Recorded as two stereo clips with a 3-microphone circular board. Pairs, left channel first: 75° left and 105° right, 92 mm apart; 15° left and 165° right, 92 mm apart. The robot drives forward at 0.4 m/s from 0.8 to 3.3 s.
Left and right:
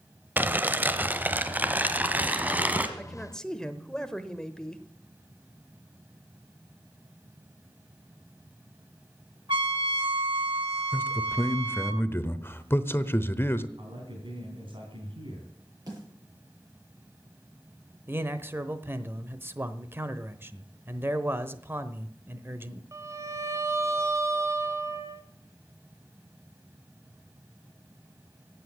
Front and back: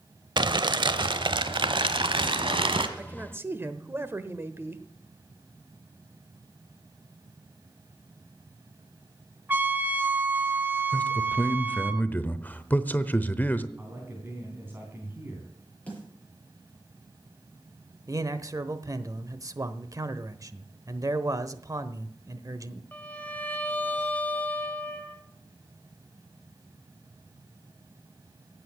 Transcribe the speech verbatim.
I cannot see him, whoever he may be. Just a plain family dinner, but such as it is, I like it being as I can hear. The inexorable pendulum had swung the counter direction, and there was upon me an urgent.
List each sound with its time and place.
0.4 s crumpling: 170° right, 0.7 m; by 2.9 s 175° right, 1.5 m
3.0 s a man speaking: 145° left, 1.0 m; by 4.8 s 155° left, 1.1 m
9.5 s a trumpet: 100° right, 1.0 m
10.9 s a man speaking: 60° left, 0.9 m
13.8 s a man speaking: 105° right, 3 m
15.9 s a snare drum: 60° right, 9 m
18.1 s a man speaking: 155° right, 1.0 m
22.9 s a violin: 55° right, 1.3 m